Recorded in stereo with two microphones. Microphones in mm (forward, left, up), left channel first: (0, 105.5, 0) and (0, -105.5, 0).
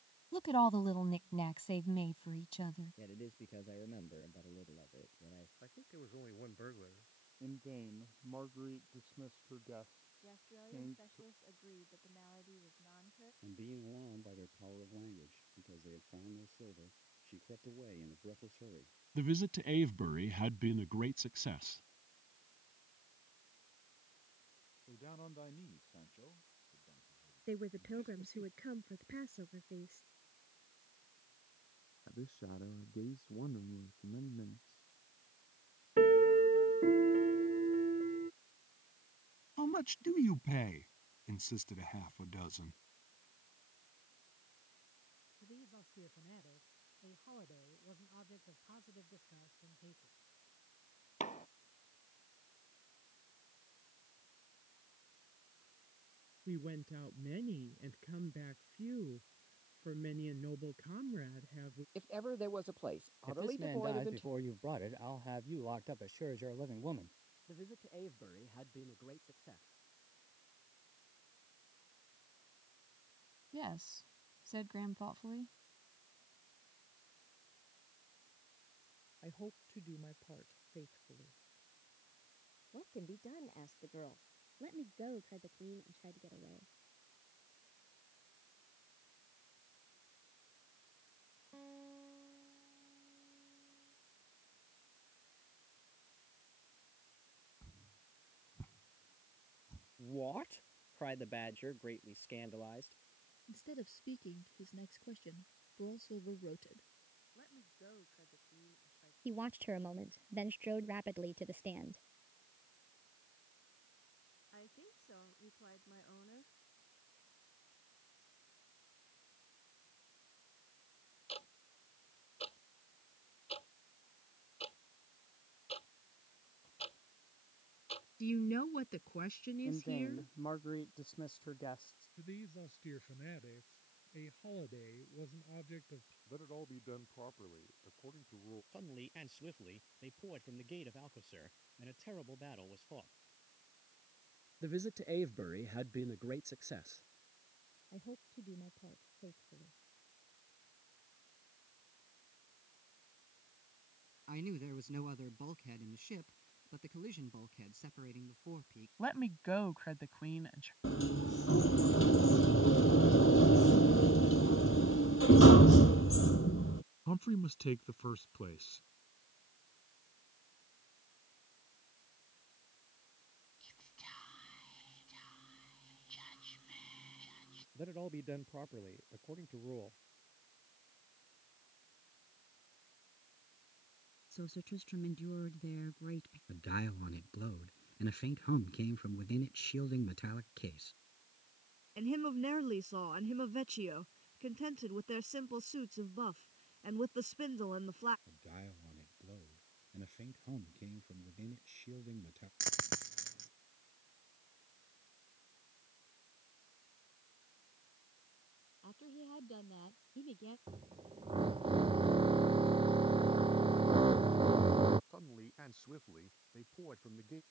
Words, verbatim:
Look at all the little knickknacks they've made for each other. Yet it is because I remember but a little of it that I... I think there was only one burglar. In vain, Marguerite dismissed her guests. The Australian specialists agreed that the malady was non-Cook. And being alarmed by their power of language, because they had found no silver, she crept away in a breathless hurry. The visit to Avebury had been a great success. Go down on thy knees, Sancho. They were the pilgrims who had come for the Passover feast. At this shadow, I gazed wonderingly for many minutes. How much do you pay? Insisted a half a dozen. To these austere fanatics, a holiday was an object of positive disgust and hatred. We went out many and come back few, for many a noble comrade have we. If ever there was a place utterly devoid of... If this man dies before you've brought it, I'll have you locked up as sure as you're a living woman. The visit to Avebury had been a great success. Yes, said Graham thoughtfully. I hope to do my part faithfully. What can be done? Asked the girl. Let me go, cried the queen, and tried to get away. What? Cried the badger, greatly scandalized. Instead of speaking to his next question, Bolsover roted. Let me go, cried the queen, and tried to... He watched her a moment, then strode rapidly to the stand. I think so, replied my owner. Do you know what the question is here? In vain, Marguerite dismissed her guests. To these austere fanatics, a holiday was an object of... Let it all be done properly, according to rule. Suddenly and swiftly, they poured from the gate of Alcocer, and a terrible battle was fought. The visit to Avebury had been a great success. I hope to do my part faithfully. I knew there was no other bulkhead in the ship, but the collision bulkhead separating the forepeak. Let me go, cried the queen. And Humphrey must take the first place. Let it all be done properly, according to rule. So Sir Tristram endured their great... A dial on it glowed, and a faint hum came from within its shielding metallic case. And him of Nerli saw, and him of Vecchio, contented with their simple suits of buff, and with the spindle and the flax. A dial on it glowed, and a faint hum came from within its shielding metallic... After he had done that, he began... Suddenly and swiftly, they poured from the gate.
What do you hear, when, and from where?
0.3 s a woman speaking: 25° left (ahead or behind)
3.0 s a man speaking: 40° left (ahead or behind)
5.6 s a man speaking: 55° left (ahead or behind)
7.4 s a man speaking: 5° right (ahead or behind)
10.2 s a woman speaking: 10° left (ahead or behind)
13.4 s a man speaking: 30° right (ahead or behind)
19.1 s a man speaking: 40° right (ahead or behind)
24.9 s a man speaking: 35° left (ahead or behind)
27.5 s a woman speaking: 45° right (ahead or behind)
32.1 s a man speaking: 80° left
36.0 s a piano: 40° right (ahead or behind)
39.6 s a man speaking: 40° left (ahead or behind)
45.4 s a man speaking: 80° left
51.2 s a clap: 35° left (ahead or behind)
56.5 s a woman speaking: 40° right (ahead or behind)
62.0 s a man speaking: 5° right (ahead or behind)
63.3 s a man speaking: 15° right (ahead or behind)
67.5 s a man speaking: 10° left (ahead or behind)
73.5 s a woman speaking: 20° right (ahead or behind)
79.2 s a woman speaking: 10° left (ahead or behind)
82.7 s a woman speaking: 35° left (ahead or behind)
84.6 s a woman speaking: 30° right (ahead or behind)
91.5 s a guitar: 5° right (ahead or behind)
97.6 s a whoosh: 10° left (ahead or behind)
100.0 s a man speaking: 10° left (ahead or behind)
103.5 s a woman speaking: 75° left (ahead or behind)
107.3 s a woman speaking: 60° left (ahead or behind)
109.2 s a woman speaking: 10° right (ahead or behind)
114.5 s a woman speaking: 80° left
121.3 s ticking: 25° left (ahead or behind)
128.2 s a woman speaking: 45° left (ahead or behind)
129.7 s a man speaking: 25° left (ahead or behind)
132.2 s a man speaking: 60° left (ahead or behind)
136.3 s a man speaking: 30° left (ahead or behind)
138.7 s a man speaking: centre (ahead or behind)
144.6 s a man speaking: 15° right (ahead or behind)
147.9 s a woman speaking: 50° left (ahead or behind)
154.3 s a man speaking: 45° right (ahead or behind)
159.0 s a woman speaking: 5° left (ahead or behind)
160.8 s a sliding door: 75° left (ahead or behind)
167.1 s a man speaking: 30° left (ahead or behind)
173.6 s whispering: 5° left (ahead or behind)
177.8 s a man speaking: 5° right (ahead or behind)
184.3 s a woman speaking: 50° left (ahead or behind)
186.5 s a man speaking: 55° left (ahead or behind)
192.0 s a woman speaking: 35° right (ahead or behind)
198.3 s a man speaking: 30° right (ahead or behind)
202.6 s a dropped coin: 65° right (ahead or behind)
208.8 s a woman speaking: 80° left
210.7 s a drill: 25° right (ahead or behind)
215.1 s a man speaking: 5° left (ahead or behind)